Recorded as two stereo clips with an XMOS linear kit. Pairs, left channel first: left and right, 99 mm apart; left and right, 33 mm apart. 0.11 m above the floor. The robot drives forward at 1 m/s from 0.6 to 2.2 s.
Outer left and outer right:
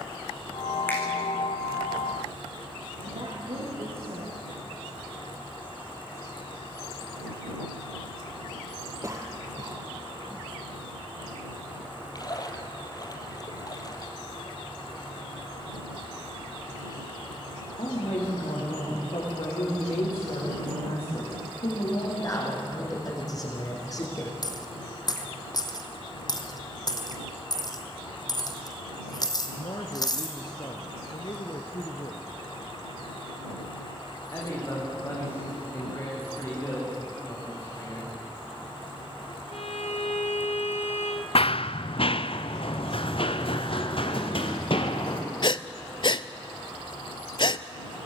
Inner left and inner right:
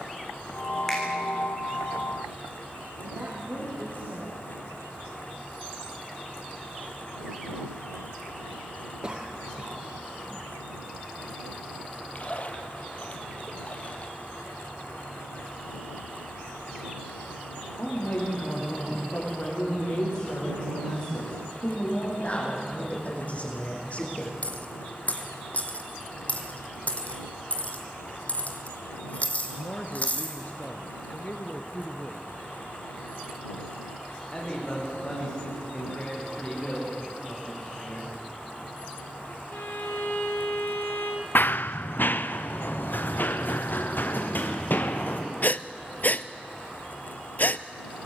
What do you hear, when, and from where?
0.9 s a finger snap: 20° left (ahead or behind), 7 m
3.0 s a woman speaking: 75° right (ahead or behind), 6 m
9.0 s a cough: 30° right (ahead or behind), 3 m
12.1 s a splash: 40° left (ahead or behind), 1.7 m
17.8 s a woman speaking: 70° left (ahead or behind), 9 m
22.2 s a man speaking: 35° left (ahead or behind), 6.5 m
24.4 s a dropped coin: 40° left (ahead or behind), 2 m
29.5 s a man speaking: 45° left (ahead or behind), 1.6 m
34.3 s a man speaking: 30° left (ahead or behind), 9 m
39.5 s a violin: 70° left (ahead or behind), 4 m
41.4 s running footsteps: 65° left (ahead or behind), 0.5 m; by 45.2 s 60° left (ahead or behind), 3.5 m
45.4 s breathing: 50° left (ahead or behind), 0.6 m